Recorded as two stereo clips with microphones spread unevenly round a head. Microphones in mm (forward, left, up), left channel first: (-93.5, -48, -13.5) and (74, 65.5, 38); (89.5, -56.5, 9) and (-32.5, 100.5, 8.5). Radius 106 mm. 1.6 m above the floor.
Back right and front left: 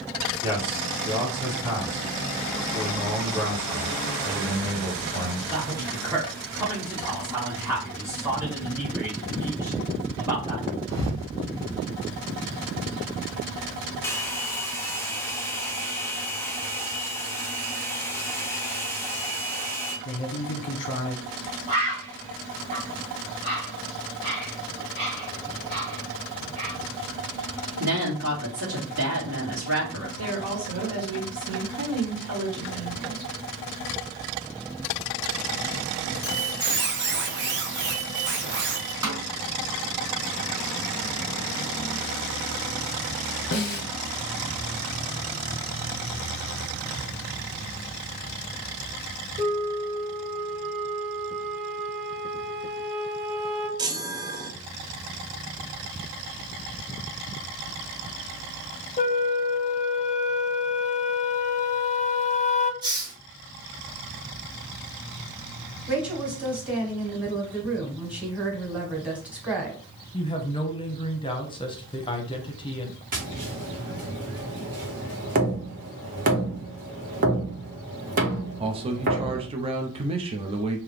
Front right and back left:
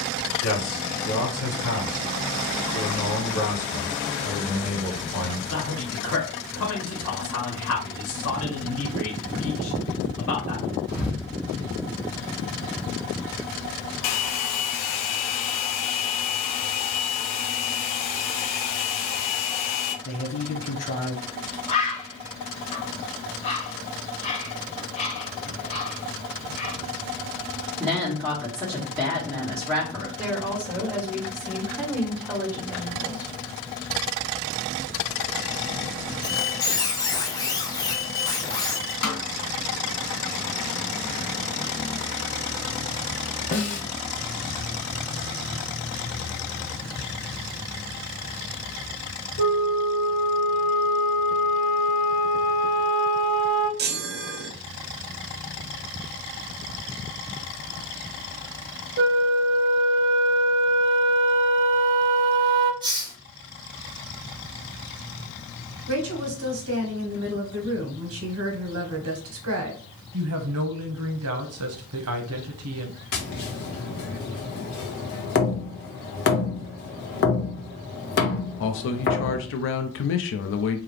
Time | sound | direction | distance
0.4 | a man speaking | 45° right | 1.8 m
5.5 | a man speaking | 45° right | 2 m
10.9 | a thud | 25° right | 3 m
14.0 | a hair dryer | 65° right | 0.7 m
20.1 | a man speaking | 110° right | 0.9 m
21.7 | a bird | 5° right | 1.5 m
27.8 | a woman speaking | 50° left | 1.8 m
30.2 | a woman speaking | 45° left | 2 m
36.2 | a squeak | 20° left | 0.9 m
39.0 | a snare drum | 30° right | 3 m
43.5 | a snare drum | 110° right | 0.8 m
49.4 | a flute | 35° right | 2 m
53.8 | a chime | 95° left | 0.5 m
59.0 | a flute | 165° left | 0.6 m
62.8 | a hiss | 70° left | 1.2 m
65.9 | a woman speaking | 120° left | 1.4 m
70.1 | a woman speaking | 145° left | 0.8 m
73.1 | tapping | 15° right | 1.8 m
78.6 | a man speaking | 30° right | 0.5 m